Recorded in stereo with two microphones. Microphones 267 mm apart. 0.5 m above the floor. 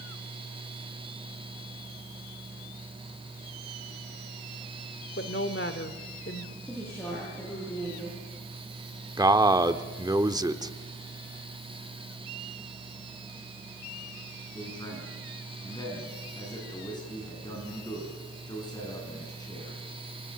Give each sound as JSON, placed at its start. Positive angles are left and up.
{"t": 5.2, "sound": "a woman speaking", "side_deg": 45, "distance_m": 1.7}
{"t": 6.6, "sound": "a woman speaking", "side_deg": 10, "distance_m": 8.0}
{"t": 9.2, "sound": "a man speaking", "side_deg": -15, "distance_m": 1.1}
{"t": 14.6, "sound": "a man speaking", "side_deg": 15, "distance_m": 6.0}